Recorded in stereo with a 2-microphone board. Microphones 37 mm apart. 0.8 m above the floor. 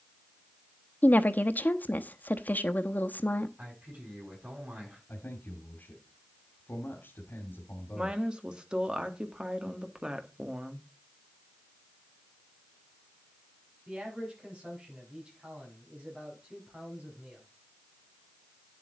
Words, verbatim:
He never gave a chance, miss," said Fisher with a little smile. I pity you with all my h I thank your lordship, for much depends upon both. Miners was still occupied on the platform. The average consumption of each colony is about two pounds of meal.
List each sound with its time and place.
1.0 s a woman speaking: 55° left (ahead or behind), 0.9 m
3.6 s a man speaking: 50° right (ahead or behind), 7.5 m
5.1 s a man speaking: 75° left (ahead or behind), 2 m
7.9 s a woman speaking: 25° right (ahead or behind), 1.6 m
13.9 s a man speaking: 35° right (ahead or behind), 7.5 m